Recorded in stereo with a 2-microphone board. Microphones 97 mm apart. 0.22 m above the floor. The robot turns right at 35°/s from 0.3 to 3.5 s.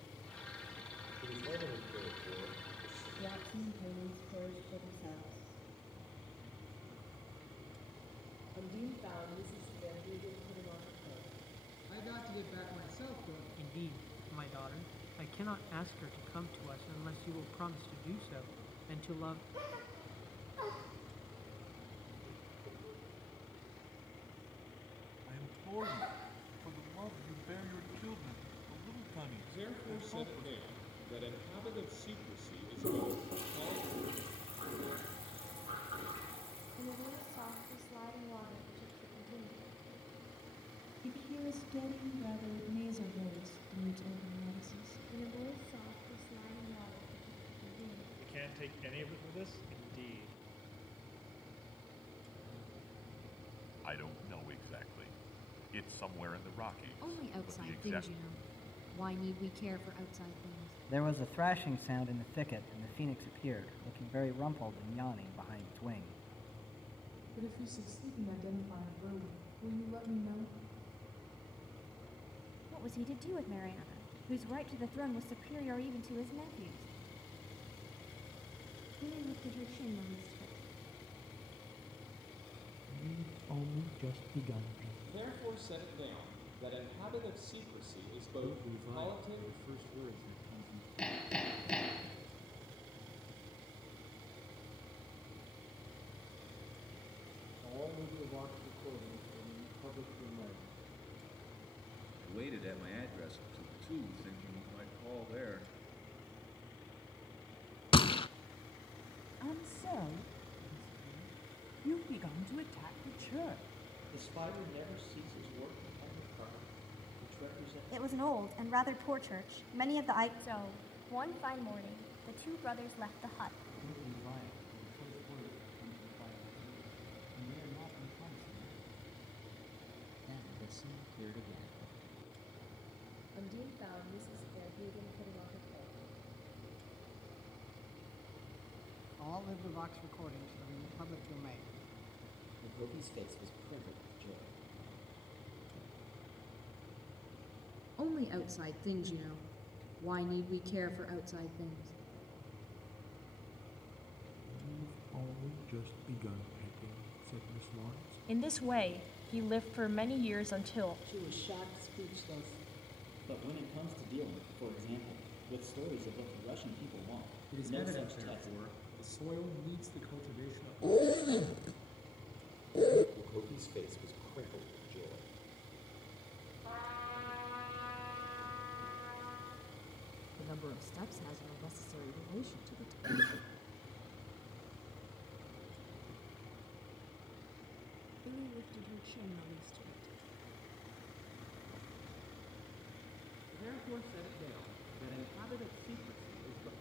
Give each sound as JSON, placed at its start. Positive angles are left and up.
{"t": 1.2, "sound": "a man speaking", "azimuth_deg": -60, "distance_m": 6.5}
{"t": 3.2, "sound": "a woman speaking", "side_deg": 10, "distance_m": 4.0}
{"t": 8.5, "sound": "a woman speaking", "side_deg": -20, "distance_m": 6.0}
{"t": 11.9, "sound": "a woman speaking", "side_deg": 40, "distance_m": 3.5}
{"t": 13.6, "sound": "a woman speaking", "side_deg": 15, "distance_m": 1.6}
{"t": 19.5, "sound": "a gasp", "side_deg": -40, "distance_m": 8.5}
{"t": 25.3, "sound": "a man speaking", "side_deg": -20, "distance_m": 1.7}
{"t": 29.5, "sound": "a man speaking", "side_deg": 0, "distance_m": 7.5}
{"t": 32.8, "sound": "a toilet flushing", "side_deg": -75, "distance_m": 8.5}
{"t": 36.8, "sound": "a woman speaking", "side_deg": 0, "distance_m": 9.0}
{"t": 41.0, "sound": "a woman speaking", "side_deg": 5, "distance_m": 5.0}
{"t": 45.1, "sound": "a woman speaking", "side_deg": 20, "distance_m": 3.5}
{"t": 48.2, "sound": "a man speaking", "side_deg": 5, "distance_m": 5.0}
{"t": 53.8, "sound": "a man speaking", "side_deg": 20, "distance_m": 1.0}
{"t": 57.0, "sound": "a woman speaking", "side_deg": 0, "distance_m": 2.5}
{"t": 60.9, "sound": "a man speaking", "side_deg": 20, "distance_m": 1.2}
{"t": 67.4, "sound": "a woman speaking", "side_deg": -55, "distance_m": 9.0}
{"t": 72.7, "sound": "a woman speaking", "side_deg": 0, "distance_m": 1.2}
{"t": 79.0, "sound": "a woman speaking", "side_deg": 5, "distance_m": 2.5}
{"t": 82.9, "sound": "a man speaking", "side_deg": -5, "distance_m": 1.5}
{"t": 85.1, "sound": "a man speaking", "side_deg": -55, "distance_m": 6.5}
{"t": 88.4, "sound": "a man speaking", "side_deg": -55, "distance_m": 2.5}
{"t": 91.0, "sound": "hammering", "side_deg": 5, "distance_m": 5.0}
{"t": 97.6, "sound": "a man speaking", "side_deg": -20, "distance_m": 5.5}
{"t": 102.2, "sound": "a man speaking", "side_deg": -5, "distance_m": 4.5}
{"t": 107.9, "sound": "a gunshot", "side_deg": 65, "distance_m": 0.5}
{"t": 109.4, "sound": "a woman speaking", "side_deg": 25, "distance_m": 1.1}
{"t": 114.1, "sound": "a man speaking", "side_deg": -75, "distance_m": 7.5}
{"t": 117.9, "sound": "a woman speaking", "side_deg": -35, "distance_m": 1.3}
{"t": 120.4, "sound": "a woman speaking", "side_deg": 20, "distance_m": 1.7}
{"t": 123.8, "sound": "a man speaking", "side_deg": 20, "distance_m": 9.0}
{"t": 130.3, "sound": "a man speaking", "side_deg": -45, "distance_m": 3.5}
{"t": 133.3, "sound": "a woman speaking", "side_deg": -40, "distance_m": 4.5}
{"t": 139.2, "sound": "a man speaking", "side_deg": 10, "distance_m": 1.5}
{"t": 142.6, "sound": "a man speaking", "side_deg": -70, "distance_m": 5.5}
{"t": 148.0, "sound": "a woman speaking", "side_deg": -35, "distance_m": 2.5}
{"t": 154.5, "sound": "a man speaking", "side_deg": -25, "distance_m": 2.5}
{"t": 158.3, "sound": "a woman speaking", "side_deg": 10, "distance_m": 1.0}
{"t": 161.1, "sound": "a woman speaking", "side_deg": -20, "distance_m": 6.5}
{"t": 163.3, "sound": "a man speaking", "side_deg": -80, "distance_m": 6.0}
{"t": 167.5, "sound": "a man speaking", "side_deg": 35, "distance_m": 3.5}
{"t": 170.8, "sound": "a zipper", "side_deg": 55, "distance_m": 1.0}
{"t": 173.2, "sound": "a man speaking", "side_deg": 20, "distance_m": 5.0}
{"t": 176.6, "sound": "a trumpet", "side_deg": -45, "distance_m": 7.5}
{"t": 180.4, "sound": "a woman speaking", "side_deg": 35, "distance_m": 2.0}
{"t": 183.0, "sound": "a guitar", "side_deg": -45, "distance_m": 1.3}
{"t": 188.2, "sound": "a woman speaking", "side_deg": -55, "distance_m": 1.8}
{"t": 193.5, "sound": "a man speaking", "side_deg": -15, "distance_m": 3.0}